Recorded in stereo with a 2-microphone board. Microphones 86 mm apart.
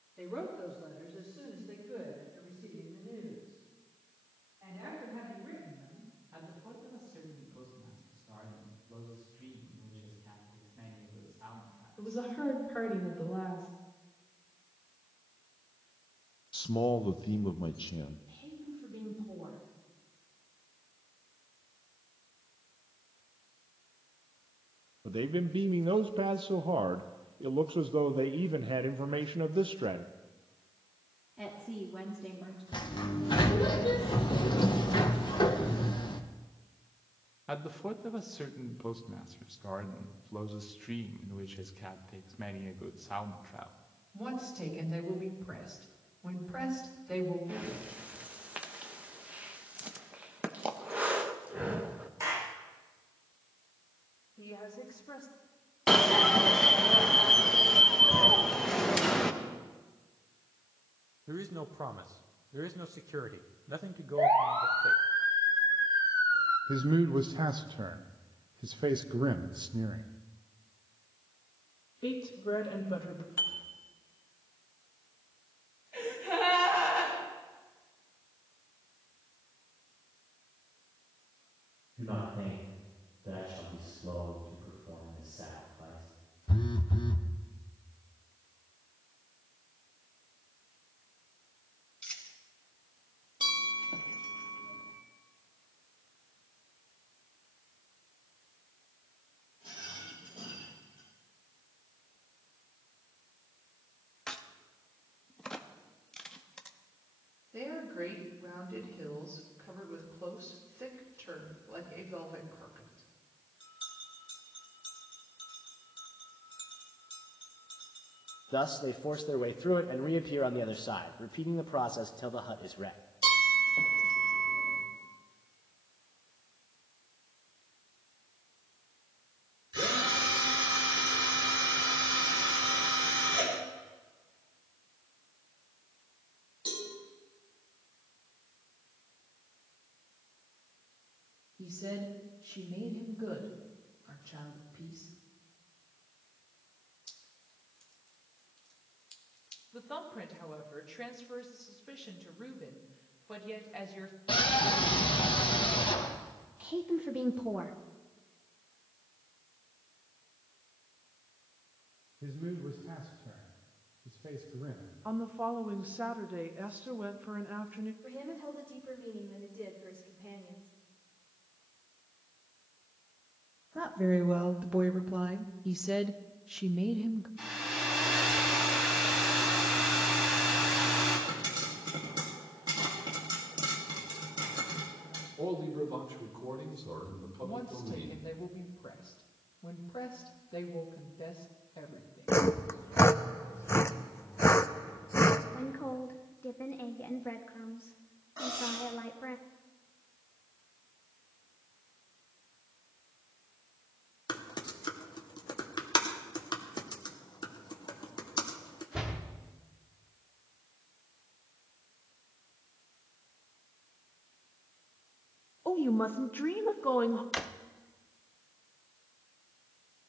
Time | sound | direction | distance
0.2 | a woman speaking | 10° right (ahead or behind) | 2.5 m
6.3 | a man speaking | 40° right (ahead or behind) | 9 m
12.0 | a woman speaking | 10° left (ahead or behind) | 3 m
16.5 | a man speaking | 70° left (ahead or behind) | 0.6 m
18.3 | a woman speaking | 70° right (ahead or behind) | 5 m
25.1 | a man speaking | 75° right (ahead or behind) | 0.5 m
31.4 | a woman speaking | 5° right (ahead or behind) | 2 m
32.7 | a sliding door | 60° left (ahead or behind) | 0.9 m
37.5 | a man speaking | centre (ahead or behind) | 1.2 m
44.1 | a woman speaking | 10° right (ahead or behind) | 4.5 m
47.5 | breathing | 15° right (ahead or behind) | 0.8 m
52.2 | a clap | 35° right (ahead or behind) | 2.5 m
54.4 | a woman speaking | 50° left (ahead or behind) | 2.5 m
55.9 | an alarm | 5° left (ahead or behind) | 0.8 m
61.3 | a man speaking | 40° right (ahead or behind) | 0.8 m
64.2 | a siren | 75° right (ahead or behind) | 3 m
66.7 | a man speaking | 60° right (ahead or behind) | 0.7 m
72.0 | a woman speaking | 65° left (ahead or behind) | 2 m
73.4 | dishes clattering | 30° left (ahead or behind) | 2 m
75.9 | a gasp | 20° right (ahead or behind) | 4 m
82.0 | a man speaking | 60° right (ahead or behind) | 6 m
86.5 | a phone buzzing | 65° left (ahead or behind) | 0.7 m
92.0 | a dropped coin | 15° left (ahead or behind) | 2 m
93.4 | a bell | 60° right (ahead or behind) | 1.5 m
99.6 | a rattle | 85° right | 7 m
104.3 | a crack | 10° left (ahead or behind) | 0.9 m
107.5 | a woman speaking | 35° right (ahead or behind) | 4.5 m
113.6 | a bell | 75° left (ahead or behind) | 1.7 m
118.5 | a man speaking | 55° left (ahead or behind) | 0.8 m
123.2 | a bell | 75° right (ahead or behind) | 3 m
129.7 | a drill | 65° right (ahead or behind) | 4.5 m
136.7 | a cowbell | 80° right | 4 m
141.6 | a woman speaking | 50° right (ahead or behind) | 3.5 m
147.1 | dripping | 10° left (ahead or behind) | 1.1 m
149.7 | a woman speaking | centre (ahead or behind) | 2.0 m
154.3 | a scream | 80° left | 1.5 m
156.6 | a woman speaking | 15° right (ahead or behind) | 0.9 m
162.2 | a man speaking | 60° right (ahead or behind) | 1.5 m
165.1 | a woman speaking | 20° right (ahead or behind) | 1.0 m
168.0 | a woman speaking | 25° right (ahead or behind) | 3.5 m
173.8 | a woman speaking | 15° right (ahead or behind) | 1.3 m
175.7 | a woman speaking | 5° right (ahead or behind) | 0.7 m
177.4 | a hair dryer | 10° right (ahead or behind) | 4 m
181.3 | a pop | 60° right (ahead or behind) | 2.5 m
185.4 | a man speaking | 55° right (ahead or behind) | 3.5 m
187.4 | a woman speaking | 70° left (ahead or behind) | 1.8 m
192.3 | sawing | 30° left (ahead or behind) | 0.5 m
195.5 | a woman speaking | 30° left (ahead or behind) | 1.4 m
198.4 | cutlery clinking | 50° right (ahead or behind) | 6 m
204.3 | typing on a keyboard | 55° left (ahead or behind) | 1.0 m
208.9 | a door slam | 10° right (ahead or behind) | 1.6 m
215.7 | a woman speaking | 20° left (ahead or behind) | 0.8 m
217.3 | a drawer | centre (ahead or behind) | 0.6 m